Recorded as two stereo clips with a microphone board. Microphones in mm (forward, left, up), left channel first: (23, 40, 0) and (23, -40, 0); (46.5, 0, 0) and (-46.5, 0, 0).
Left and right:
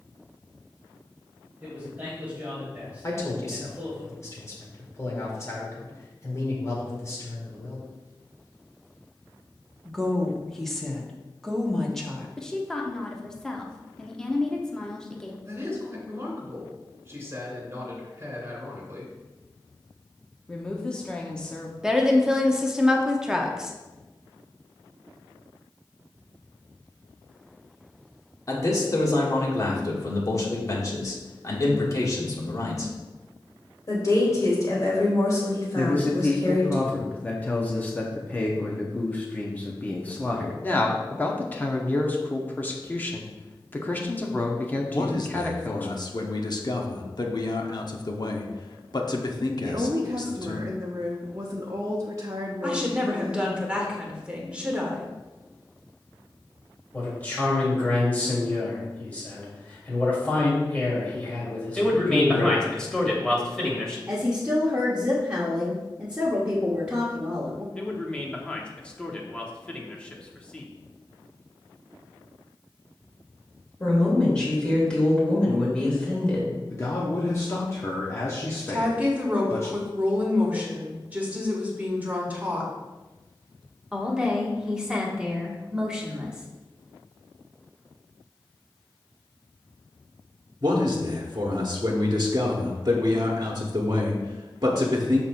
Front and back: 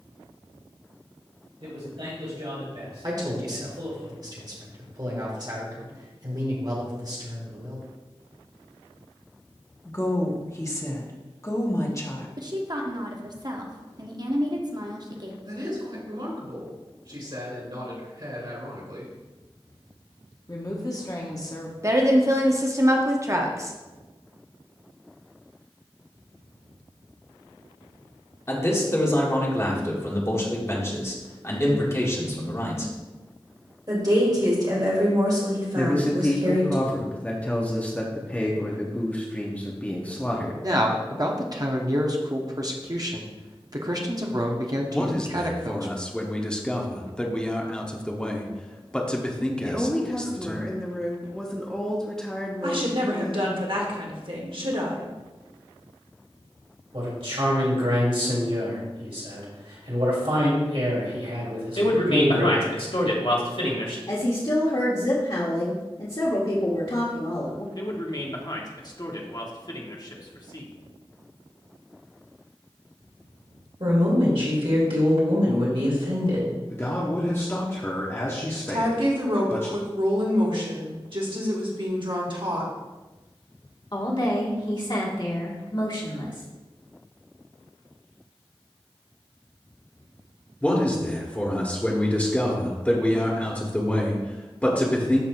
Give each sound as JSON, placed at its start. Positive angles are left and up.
{"t": 1.6, "sound": "a man speaking", "azimuth_deg": -160, "distance_m": 2.5}
{"t": 3.0, "sound": "a man speaking", "azimuth_deg": 140, "distance_m": 1.9}
{"t": 9.8, "sound": "a woman speaking", "azimuth_deg": 5, "distance_m": 1.3}
{"t": 12.4, "sound": "a woman speaking", "azimuth_deg": 170, "distance_m": 0.9}
{"t": 15.4, "sound": "a man speaking", "azimuth_deg": -150, "distance_m": 3.0}
{"t": 20.5, "sound": "a woman speaking", "azimuth_deg": 15, "distance_m": 0.9}
{"t": 21.8, "sound": "a woman speaking", "azimuth_deg": -165, "distance_m": 0.8}
{"t": 28.5, "sound": "a man speaking", "azimuth_deg": 50, "distance_m": 1.8}
{"t": 33.9, "sound": "a woman speaking", "azimuth_deg": 135, "distance_m": 2.5}
{"t": 35.8, "sound": "a man speaking", "azimuth_deg": 50, "distance_m": 0.9}
{"t": 40.6, "sound": "a man speaking", "azimuth_deg": 150, "distance_m": 0.9}
{"t": 44.9, "sound": "a man speaking", "azimuth_deg": 80, "distance_m": 1.0}
{"t": 49.6, "sound": "a woman speaking", "azimuth_deg": -85, "distance_m": 0.9}
{"t": 52.6, "sound": "a woman speaking", "azimuth_deg": -165, "distance_m": 1.5}
{"t": 56.9, "sound": "a man speaking", "azimuth_deg": 160, "distance_m": 3.0}
{"t": 61.8, "sound": "a man speaking", "azimuth_deg": 5, "distance_m": 2.5}
{"t": 64.1, "sound": "a woman speaking", "azimuth_deg": -15, "distance_m": 1.2}
{"t": 67.8, "sound": "a man speaking", "azimuth_deg": 15, "distance_m": 1.3}
{"t": 73.8, "sound": "a woman speaking", "azimuth_deg": 165, "distance_m": 2.5}
{"t": 76.7, "sound": "a man speaking", "azimuth_deg": 50, "distance_m": 1.0}
{"t": 78.7, "sound": "a woman speaking", "azimuth_deg": -160, "distance_m": 1.8}
{"t": 83.9, "sound": "a woman speaking", "azimuth_deg": -10, "distance_m": 1.7}
{"t": 90.6, "sound": "a man speaking", "azimuth_deg": -70, "distance_m": 1.1}